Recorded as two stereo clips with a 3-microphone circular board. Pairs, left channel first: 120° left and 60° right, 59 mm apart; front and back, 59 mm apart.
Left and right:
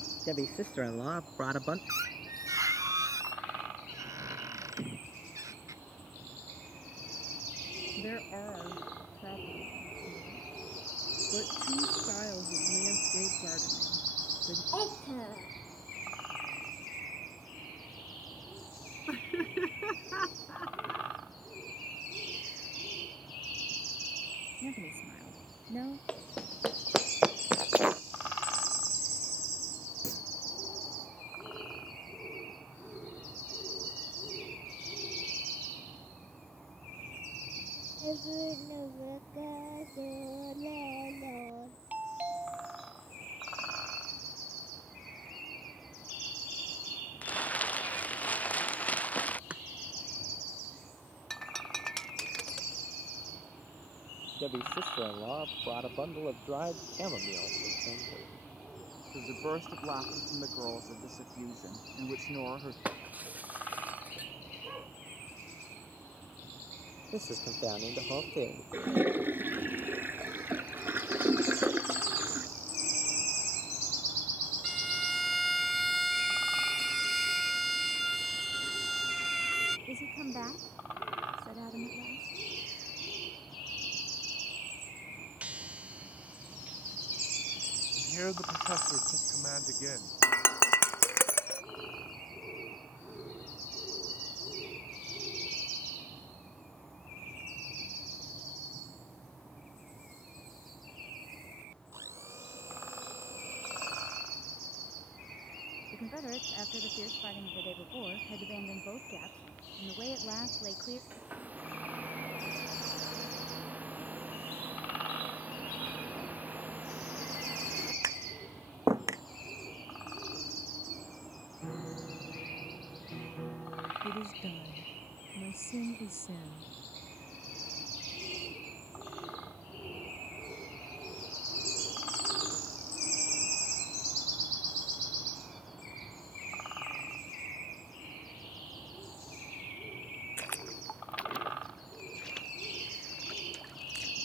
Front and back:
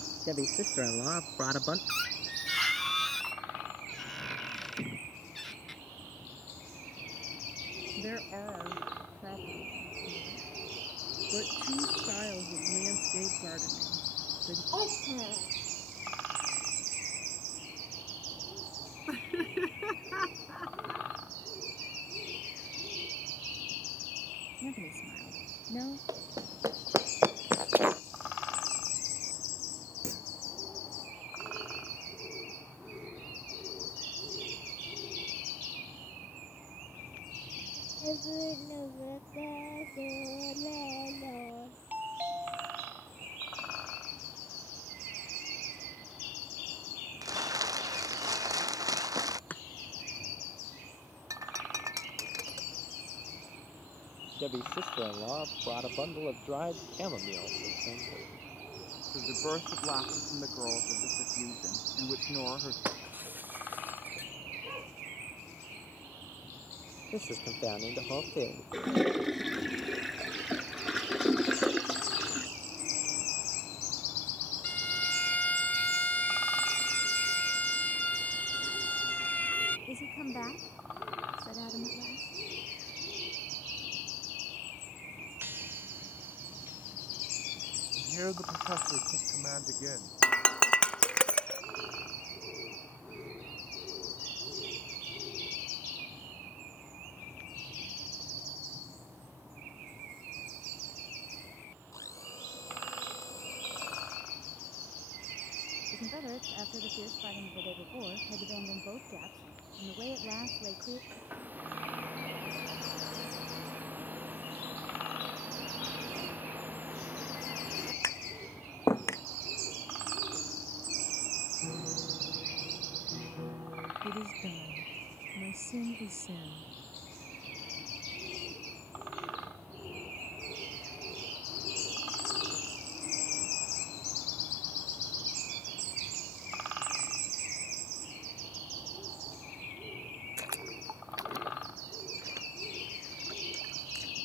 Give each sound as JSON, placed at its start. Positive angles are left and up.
{"t": 0.3, "sound": "a man speaking", "azimuth_deg": 170}
{"t": 1.9, "sound": "a squeak", "azimuth_deg": -85}
{"t": 8.0, "sound": "a woman speaking", "azimuth_deg": 130}
{"t": 14.7, "sound": "a child speaking", "azimuth_deg": 175}
{"t": 19.1, "sound": "laughter", "azimuth_deg": 75}
{"t": 24.6, "sound": "a woman speaking", "azimuth_deg": -15}
{"t": 26.1, "sound": "running footsteps", "azimuth_deg": -170}
{"t": 30.0, "sound": "a clunk", "azimuth_deg": 140}
{"t": 38.0, "sound": "singing", "azimuth_deg": -40}
{"t": 41.9, "sound": "a doorbell", "azimuth_deg": -120}
{"t": 47.2, "sound": "crumpling", "azimuth_deg": -175}
{"t": 49.5, "sound": "chopping", "azimuth_deg": -15}
{"t": 51.3, "sound": "breaking glass", "azimuth_deg": -155}
{"t": 54.4, "sound": "a man speaking", "azimuth_deg": -110}
{"t": 59.1, "sound": "a woman speaking", "azimuth_deg": -70}
{"t": 62.9, "sound": "breaking glass", "azimuth_deg": -125}
{"t": 67.1, "sound": "a man speaking", "azimuth_deg": -40}
{"t": 68.7, "sound": "a toilet flushing", "azimuth_deg": -95}
{"t": 74.6, "sound": "a violin", "azimuth_deg": 35}
{"t": 79.9, "sound": "a woman speaking", "azimuth_deg": -35}
{"t": 85.4, "sound": "a chime", "azimuth_deg": -125}
{"t": 88.0, "sound": "a man speaking", "azimuth_deg": 180}
{"t": 90.2, "sound": "breaking glass", "azimuth_deg": 70}
{"t": 101.9, "sound": "a blender", "azimuth_deg": -25}
{"t": 105.9, "sound": "a woman speaking", "azimuth_deg": -170}
{"t": 111.1, "sound": "a hair dryer", "azimuth_deg": -120}
{"t": 118.0, "sound": "tapping", "azimuth_deg": -35}
{"t": 121.6, "sound": "a piano", "azimuth_deg": -155}
{"t": 124.0, "sound": "a woman speaking", "azimuth_deg": 155}
{"t": 140.4, "sound": "footsteps", "azimuth_deg": 170}